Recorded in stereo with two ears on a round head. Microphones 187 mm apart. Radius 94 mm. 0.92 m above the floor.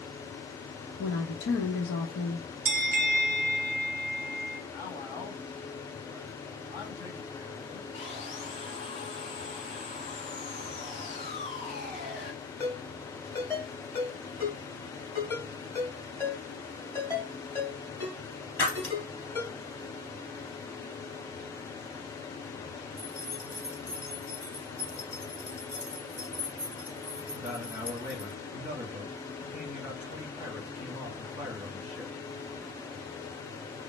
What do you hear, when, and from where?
1.0 s a woman speaking: 60° left (ahead or behind), 0.9 m
2.6 s a bell: 40° right (ahead or behind), 0.6 m
4.7 s a man speaking: 10° left (ahead or behind), 3 m
7.9 s sawing: 30° left (ahead or behind), 3 m
12.6 s a ringtone: 15° left (ahead or behind), 2 m
18.6 s breaking glass: 15° left (ahead or behind), 2.5 m
23.0 s keys jangling: 25° left (ahead or behind), 3 m
27.3 s a man speaking: 5° right (ahead or behind), 2 m